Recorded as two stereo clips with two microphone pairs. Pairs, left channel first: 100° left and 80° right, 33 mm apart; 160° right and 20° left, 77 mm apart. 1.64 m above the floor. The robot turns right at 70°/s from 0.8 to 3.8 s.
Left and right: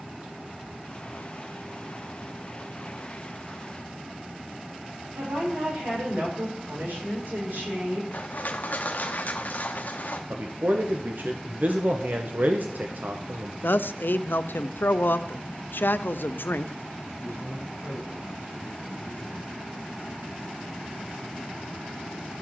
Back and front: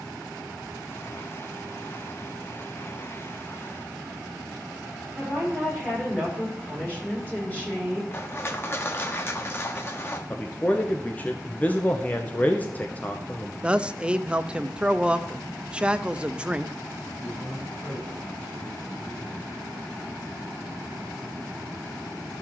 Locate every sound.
5.2 s a woman speaking: 95° right, 5 m
8.1 s crushing: 140° left, 1.1 m
10.3 s a man speaking: 95° right, 0.9 m
13.6 s a man speaking: 95° left, 0.6 m
17.2 s a man speaking: 85° right, 7.5 m